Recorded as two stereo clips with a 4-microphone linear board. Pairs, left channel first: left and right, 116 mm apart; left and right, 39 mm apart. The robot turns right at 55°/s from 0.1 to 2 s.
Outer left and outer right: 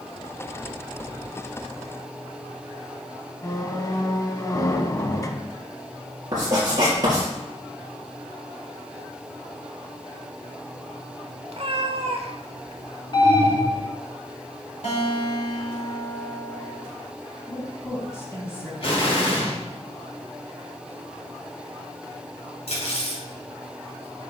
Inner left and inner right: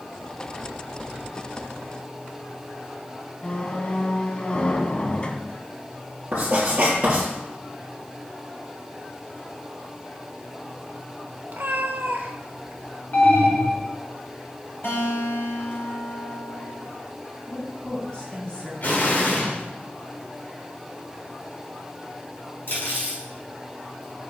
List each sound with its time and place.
3.4 s a squeak: 30° left (ahead or behind), 0.6 m
6.3 s writing: 30° right (ahead or behind), 4.5 m
11.5 s a cat meowing: 60° right (ahead or behind), 0.9 m
13.1 s an alarm: 45° left (ahead or behind), 1.6 m
14.8 s a guitar: 65° left (ahead or behind), 2.5 m
17.5 s a woman speaking: 25° left (ahead or behind), 4 m
18.8 s an explosion: 55° left (ahead or behind), 1.9 m
22.7 s cutlery clinking: 65° left (ahead or behind), 3 m